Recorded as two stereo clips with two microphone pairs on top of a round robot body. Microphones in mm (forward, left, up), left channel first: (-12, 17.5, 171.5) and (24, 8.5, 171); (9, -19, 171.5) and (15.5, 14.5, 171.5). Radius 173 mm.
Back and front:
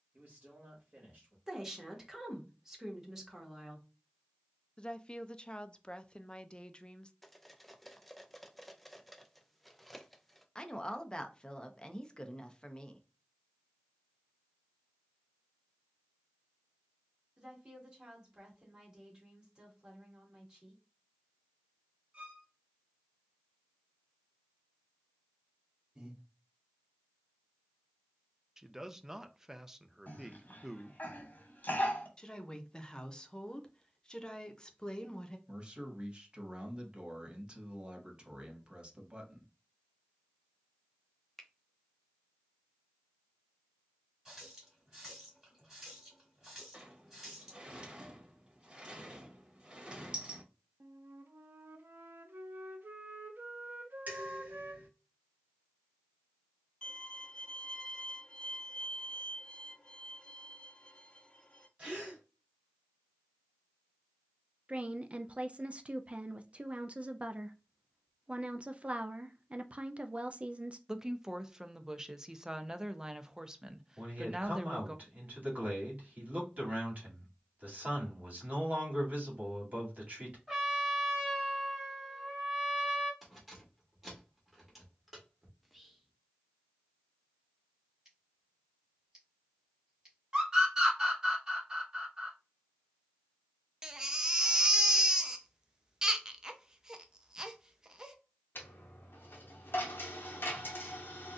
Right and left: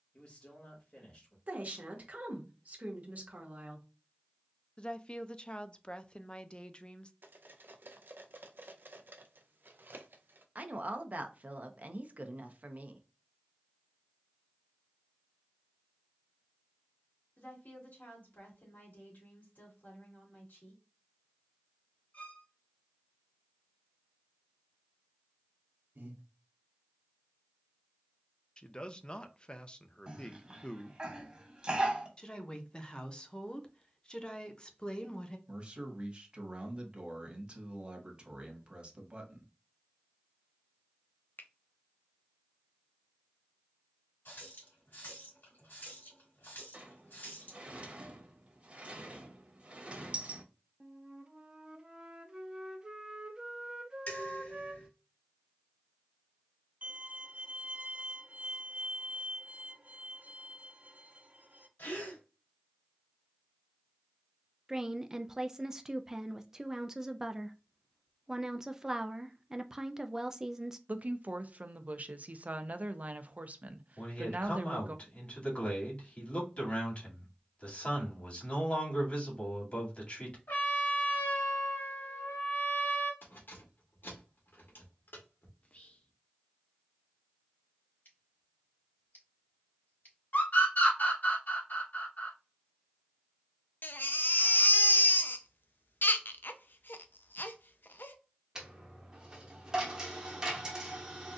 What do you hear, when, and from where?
0.1 s a man speaking: 55° right, 1.9 m
1.5 s a woman speaking: 55° left, 1.4 m
4.8 s a woman speaking: 150° right, 0.6 m
7.2 s cutlery clinking: 75° left, 0.6 m
10.6 s a woman speaking: 100° left, 0.8 m
17.4 s a woman speaking: 85° right, 2 m
22.1 s a violin: 70° right, 1.6 m
25.9 s breathing: 50° left, 1.5 m
28.6 s a man speaking: 80° right, 0.7 m
30.1 s a cough: 130° left, 1.5 m
32.2 s a woman speaking: 145° right, 1.0 m
35.5 s a man speaking: 30° left, 1.5 m
41.4 s a finger snap: 115° right, 0.7 m
44.2 s a running tap: 90° right, 2.5 m
46.7 s a sliding door: 35° left, 1.4 m
50.8 s a flute: 10° left, 0.5 m
54.1 s dishes clattering: 55° right, 2.5 m
56.8 s a violin: 105° left, 1.1 m
61.8 s a gasp: 80° right, 1.9 m
64.7 s a woman speaking: 10° left, 0.5 m
70.9 s a woman speaking: 50° left, 0.7 m
74.0 s a man speaking: 60° right, 2.5 m
80.5 s a trumpet: 95° right, 2 m
83.2 s keys jangling: 100° right, 1.3 m
85.6 s whispering: 110° right, 0.8 m
88.0 s scissors: 85° right, 2 m
90.3 s a scream: 80° right, 2 m
93.8 s a baby crying: 90° right, 0.5 m
98.5 s a dropped coin: 145° left, 0.7 m